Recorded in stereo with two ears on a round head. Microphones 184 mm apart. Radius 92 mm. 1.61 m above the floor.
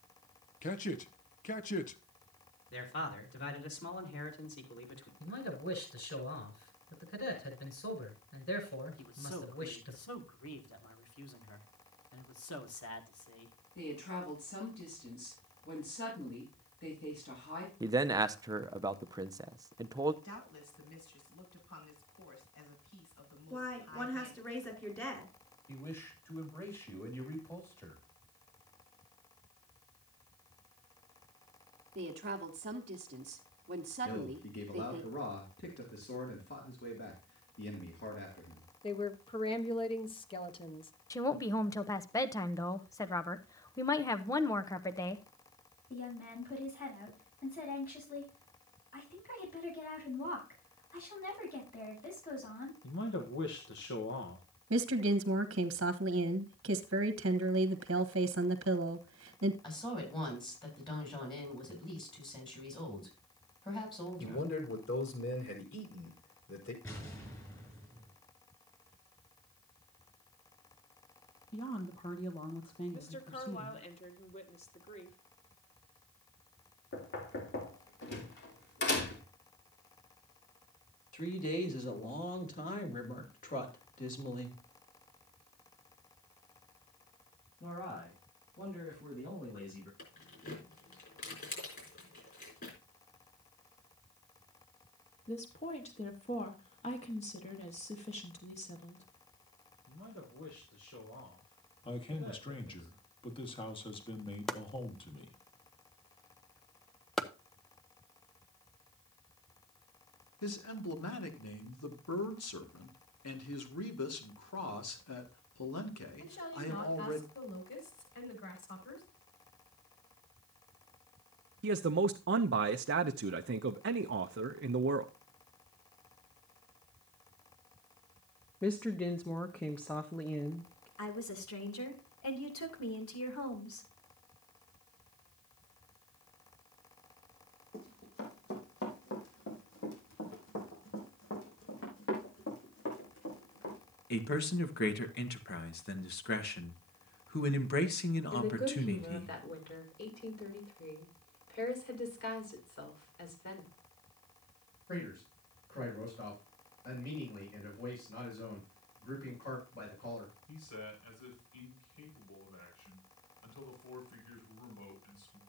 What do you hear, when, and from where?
0.6 s a man speaking: 40° left (ahead or behind), 0.9 m
2.7 s a man speaking: 60° left (ahead or behind), 3.5 m
5.2 s a man speaking: 55° left (ahead or behind), 6 m
9.0 s a man speaking: 75° left (ahead or behind), 2 m
13.8 s a woman speaking: 55° left (ahead or behind), 6.5 m
17.8 s a man speaking: 20° right (ahead or behind), 0.6 m
20.2 s a woman speaking: 85° left, 5.5 m
23.5 s a woman speaking: 15° left (ahead or behind), 4.5 m
25.7 s a man speaking: 10° left (ahead or behind), 2.5 m
31.9 s a woman speaking: 40° right (ahead or behind), 1.3 m
34.0 s a man speaking: 55° left (ahead or behind), 2.5 m
38.8 s a woman speaking: 25° left (ahead or behind), 1.1 m
41.1 s a woman speaking: 15° left (ahead or behind), 0.7 m
45.9 s a woman speaking: 45° left (ahead or behind), 10 m
52.8 s a man speaking: 60° left (ahead or behind), 1.2 m
54.7 s a woman speaking: 65° right (ahead or behind), 1.2 m
59.6 s a woman speaking: 25° left (ahead or behind), 7 m
64.2 s a man speaking: 60° left (ahead or behind), 4.5 m
66.8 s an explosion: 15° left (ahead or behind), 7.5 m
71.5 s a woman speaking: 25° left (ahead or behind), 1.2 m
72.9 s a woman speaking: 30° left (ahead or behind), 1.7 m
76.9 s knocking: 55° left (ahead or behind), 3 m
81.1 s a woman speaking: 40° left (ahead or behind), 3 m
87.6 s a man speaking: 50° left (ahead or behind), 8.5 m
90.0 s keys jangling: 45° left (ahead or behind), 4 m
95.3 s a woman speaking: 35° left (ahead or behind), 1.5 m
99.9 s a man speaking: 85° left, 4.5 m
101.8 s a man speaking: 25° left (ahead or behind), 1.7 m
104.5 s chopping: centre (ahead or behind), 0.7 m
110.4 s a man speaking: 90° left, 2 m
116.2 s a woman speaking: 55° left (ahead or behind), 5 m
121.6 s a man speaking: 55° right (ahead or behind), 0.5 m
128.6 s a woman speaking: 5° left (ahead or behind), 0.8 m
131.0 s a woman speaking: 75° left (ahead or behind), 3 m
137.7 s running footsteps: 50° left (ahead or behind), 4 m; by 143.8 s 55° left (ahead or behind), 5.5 m
144.1 s a man speaking: 50° left (ahead or behind), 1.4 m
148.3 s a woman speaking: 50° left (ahead or behind), 5 m
154.9 s a man speaking: 45° left (ahead or behind), 7 m
160.5 s a man speaking: 80° left, 6 m